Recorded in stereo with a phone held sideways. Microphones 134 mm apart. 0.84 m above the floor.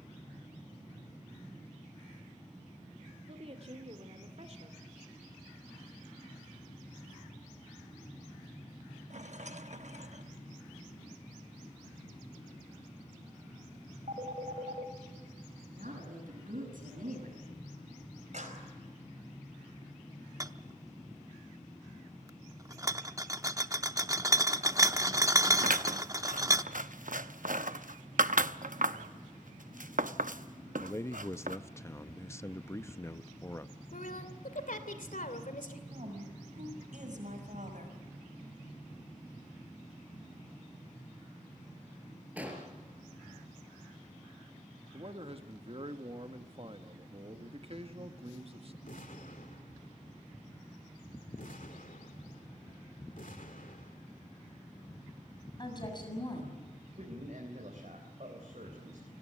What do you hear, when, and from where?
3.3 s a woman speaking: 50° right (ahead or behind), 2.0 m
9.1 s a rattle: 60° right (ahead or behind), 0.8 m
14.1 s a phone ringing: 80° right, 3.5 m
15.7 s a woman speaking: 80° right, 6.5 m
18.3 s a clap: 60° right (ahead or behind), 5 m
20.4 s a rattle: 25° right (ahead or behind), 0.7 m
25.6 s scissors: 75° right (ahead or behind), 0.7 m
30.8 s a man speaking: 20° left (ahead or behind), 0.6 m
33.9 s a woman speaking: 80° left, 2.5 m
35.9 s a woman speaking: 70° right (ahead or behind), 5.5 m
42.4 s an explosion: 10° right (ahead or behind), 4 m
44.9 s a man speaking: 45° right (ahead or behind), 1.4 m
48.9 s an explosion: 75° left (ahead or behind), 2.5 m
55.6 s a woman speaking: 35° left (ahead or behind), 7.5 m
57.0 s a man speaking: 65° right (ahead or behind), 3.5 m